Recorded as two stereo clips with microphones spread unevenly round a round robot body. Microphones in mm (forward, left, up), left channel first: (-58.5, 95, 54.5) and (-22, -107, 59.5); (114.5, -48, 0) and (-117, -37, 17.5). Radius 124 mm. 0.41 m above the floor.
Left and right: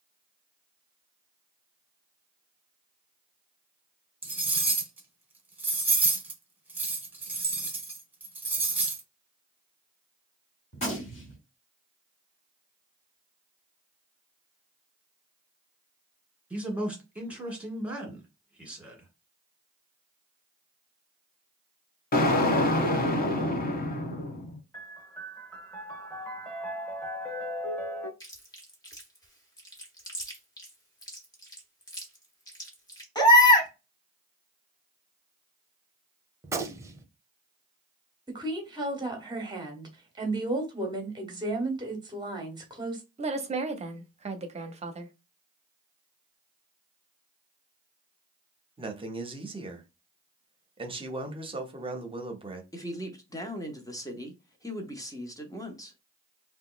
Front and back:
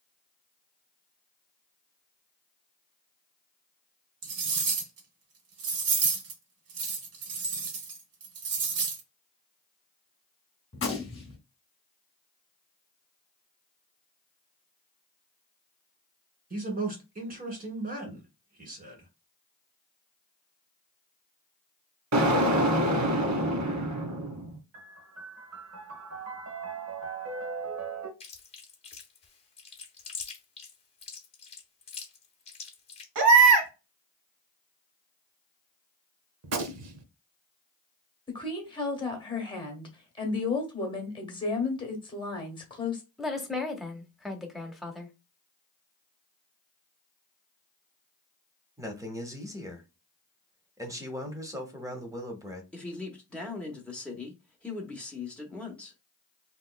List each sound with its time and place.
4.2 s cutlery clinking: 160° right, 1.0 m
10.7 s a gunshot: 55° left, 1.9 m
16.5 s a man speaking: 160° right, 1.6 m
22.1 s an explosion: 150° left, 0.7 m
24.7 s a piano: straight behind, 1.2 m
28.2 s chewing: 40° left, 1.1 m
33.1 s a baby crying: 170° left, 1.5 m
36.4 s a gunshot: 155° right, 0.6 m
38.3 s a woman speaking: 35° right, 1.2 m
43.2 s a woman speaking: 85° right, 0.8 m
48.8 s a man speaking: 115° right, 0.8 m
52.7 s a woman speaking: 65° left, 0.8 m